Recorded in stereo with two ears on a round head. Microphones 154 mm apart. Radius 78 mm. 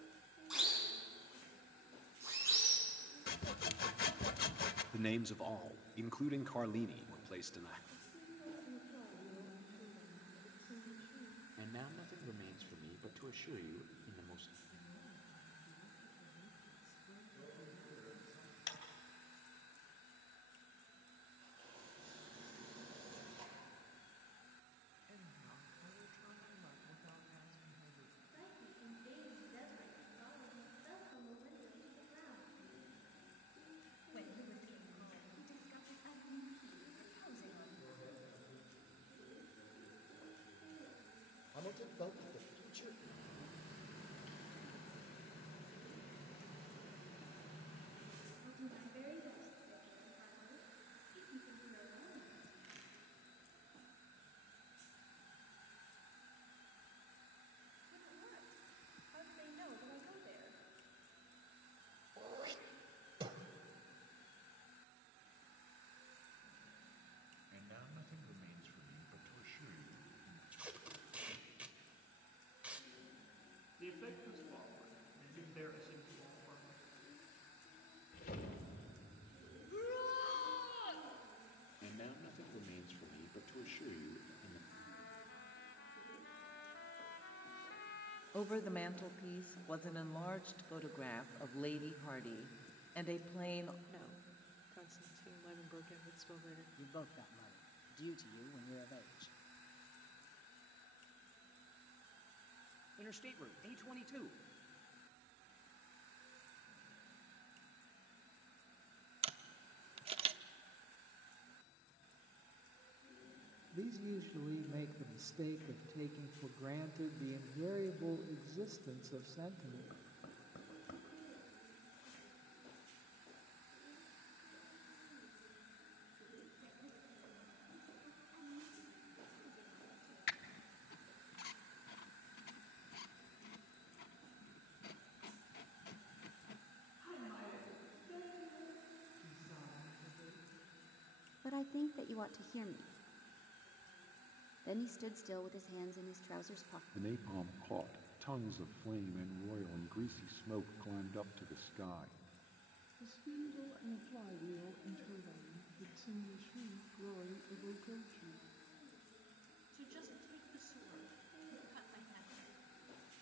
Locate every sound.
0.5 s a siren: 5° right (ahead or behind), 8.5 m; by 2.9 s 20° right (ahead or behind), 9 m
3.3 s sawing: 55° left (ahead or behind), 0.8 m
4.9 s a man speaking: centre (ahead or behind), 0.7 m
7.9 s a woman speaking: 10° left (ahead or behind), 3 m
11.6 s a man speaking: 25° right (ahead or behind), 1.3 m
14.7 s a woman speaking: 45° left (ahead or behind), 6 m
17.4 s a man speaking: centre (ahead or behind), 10 m
18.7 s a clap: 75° left (ahead or behind), 3 m
21.4 s tearing paper: 30° right (ahead or behind), 8 m
25.1 s a woman speaking: 65° right (ahead or behind), 2.5 m
28.3 s a woman speaking: 5° right (ahead or behind), 9 m
34.1 s a woman speaking: 70° left (ahead or behind), 3 m
37.8 s a man speaking: 40° left (ahead or behind), 10 m
41.5 s a man speaking: 30° left (ahead or behind), 2 m
43.0 s boiling: 35° left (ahead or behind), 8.5 m
48.4 s a woman speaking: 45° right (ahead or behind), 6 m
52.6 s a crack: 40° right (ahead or behind), 6.5 m
57.9 s a woman speaking: 55° right (ahead or behind), 2 m
62.2 s throat clearing: 30° right (ahead or behind), 1.7 m
67.5 s a man speaking: 70° right (ahead or behind), 2.5 m
70.5 s tape being pulled: 10° right (ahead or behind), 2.0 m
73.8 s a man speaking: 5° right (ahead or behind), 5 m
78.1 s a whoosh: 55° left (ahead or behind), 2.5 m
79.7 s a shout: 65° left (ahead or behind), 1.9 m
81.8 s a man speaking: 40° left (ahead or behind), 1.4 m
84.7 s a trumpet: 75° left (ahead or behind), 2.5 m
88.3 s a woman speaking: 10° left (ahead or behind), 0.8 m
93.9 s a woman speaking: centre (ahead or behind), 1.0 m
96.8 s a man speaking: 25° left (ahead or behind), 0.6 m
103.0 s a man speaking: centre (ahead or behind), 0.8 m
109.2 s a camera shutter: 35° right (ahead or behind), 0.7 m
113.7 s a man speaking: 20° right (ahead or behind), 0.8 m
119.9 s knocking: 75° left (ahead or behind), 2.5 m
126.6 s a woman speaking: 55° right (ahead or behind), 6 m
130.3 s a squeak: 60° left (ahead or behind), 0.7 m
137.0 s a woman speaking: 5° left (ahead or behind), 6 m
141.4 s a woman speaking: 20° left (ahead or behind), 0.6 m
146.9 s a man speaking: 10° right (ahead or behind), 0.7 m
153.0 s a woman speaking: 5° right (ahead or behind), 1.0 m
159.7 s a woman speaking: 60° right (ahead or behind), 3.5 m